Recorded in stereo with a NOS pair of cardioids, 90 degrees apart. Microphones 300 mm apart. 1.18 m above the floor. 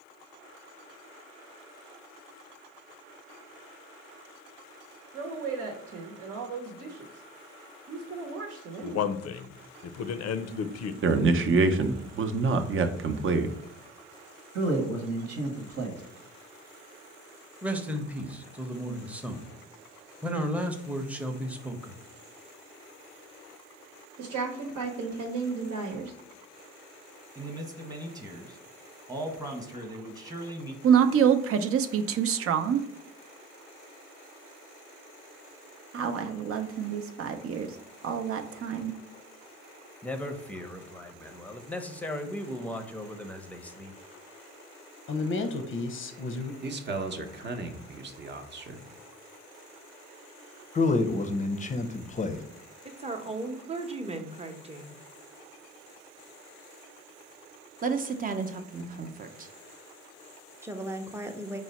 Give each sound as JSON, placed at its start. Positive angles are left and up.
{"t": 5.1, "sound": "a woman speaking", "azimuth_deg": -65, "distance_m": 0.9}
{"t": 8.8, "sound": "a man speaking", "azimuth_deg": 60, "distance_m": 0.5}
{"t": 11.0, "sound": "a man speaking", "azimuth_deg": -45, "distance_m": 0.6}
{"t": 14.6, "sound": "a man speaking", "azimuth_deg": -65, "distance_m": 1.1}
{"t": 17.6, "sound": "a man speaking", "azimuth_deg": -5, "distance_m": 0.7}
{"t": 24.2, "sound": "a woman speaking", "azimuth_deg": -65, "distance_m": 0.9}
{"t": 27.4, "sound": "a man speaking", "azimuth_deg": -15, "distance_m": 1.1}
{"t": 30.8, "sound": "a woman speaking", "azimuth_deg": -55, "distance_m": 0.5}
{"t": 35.9, "sound": "a woman speaking", "azimuth_deg": -55, "distance_m": 0.5}
{"t": 40.0, "sound": "a man speaking", "azimuth_deg": 5, "distance_m": 0.6}
{"t": 45.1, "sound": "a woman speaking", "azimuth_deg": 45, "distance_m": 0.6}
{"t": 46.6, "sound": "a man speaking", "azimuth_deg": -40, "distance_m": 0.7}
{"t": 50.8, "sound": "a man speaking", "azimuth_deg": 30, "distance_m": 0.6}
{"t": 52.9, "sound": "a woman speaking", "azimuth_deg": -20, "distance_m": 0.7}
{"t": 57.8, "sound": "a woman speaking", "azimuth_deg": -30, "distance_m": 0.6}
{"t": 60.6, "sound": "a woman speaking", "azimuth_deg": -10, "distance_m": 0.6}